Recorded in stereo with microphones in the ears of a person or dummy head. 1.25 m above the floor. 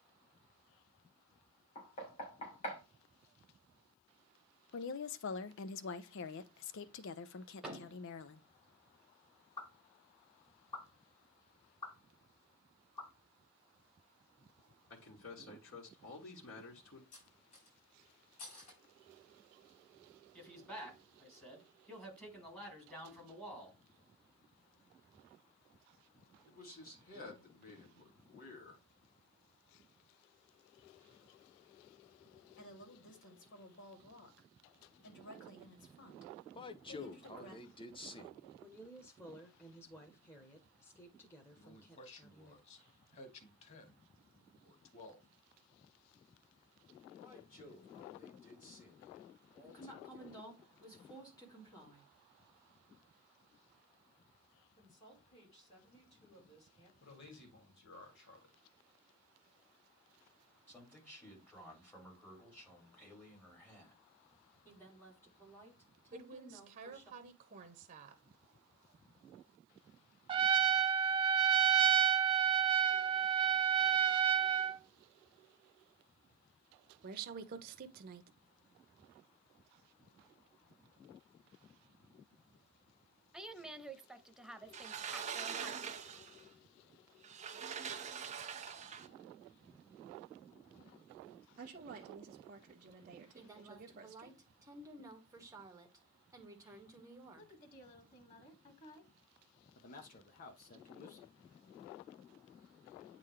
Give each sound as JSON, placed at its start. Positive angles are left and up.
{"t": 1.8, "sound": "knocking", "side_deg": 40, "distance_m": 2.5}
{"t": 4.7, "sound": "a woman speaking", "side_deg": 70, "distance_m": 0.7}
{"t": 7.6, "sound": "a thud", "side_deg": 0, "distance_m": 1.9}
{"t": 9.6, "sound": "a pop", "side_deg": 25, "distance_m": 5.5}
{"t": 14.9, "sound": "a man speaking", "side_deg": 70, "distance_m": 1.7}
{"t": 17.1, "sound": "cutlery clinking", "side_deg": 45, "distance_m": 4.5}
{"t": 20.3, "sound": "a man speaking", "side_deg": 10, "distance_m": 4.0}
{"t": 26.4, "sound": "a man speaking", "side_deg": 55, "distance_m": 2.5}
{"t": 32.6, "sound": "a woman speaking", "side_deg": 70, "distance_m": 2.5}
{"t": 36.5, "sound": "a man speaking", "side_deg": 30, "distance_m": 0.6}
{"t": 38.6, "sound": "a woman speaking", "side_deg": 10, "distance_m": 1.0}
{"t": 41.5, "sound": "a man speaking", "side_deg": 40, "distance_m": 1.9}
{"t": 47.2, "sound": "a man speaking", "side_deg": 50, "distance_m": 5.0}
{"t": 49.6, "sound": "a woman speaking", "side_deg": 25, "distance_m": 3.0}
{"t": 54.8, "sound": "a woman speaking", "side_deg": 35, "distance_m": 4.0}
{"t": 57.0, "sound": "a man speaking", "side_deg": 70, "distance_m": 2.5}
{"t": 60.7, "sound": "a man speaking", "side_deg": 15, "distance_m": 4.5}
{"t": 64.7, "sound": "a woman speaking", "side_deg": 15, "distance_m": 3.0}
{"t": 66.1, "sound": "a woman speaking", "side_deg": -45, "distance_m": 0.8}
{"t": 70.3, "sound": "a trumpet", "side_deg": -25, "distance_m": 0.5}
{"t": 77.0, "sound": "a woman speaking", "side_deg": -55, "distance_m": 0.8}
{"t": 83.3, "sound": "a woman speaking", "side_deg": -5, "distance_m": 0.9}
{"t": 84.7, "sound": "a sliding door", "side_deg": -35, "distance_m": 0.7}
{"t": 91.6, "sound": "a woman speaking", "side_deg": -40, "distance_m": 1.1}
{"t": 93.3, "sound": "a woman speaking", "side_deg": -15, "distance_m": 1.8}
{"t": 97.3, "sound": "a woman speaking", "side_deg": 35, "distance_m": 1.8}
{"t": 99.8, "sound": "a man speaking", "side_deg": 50, "distance_m": 1.1}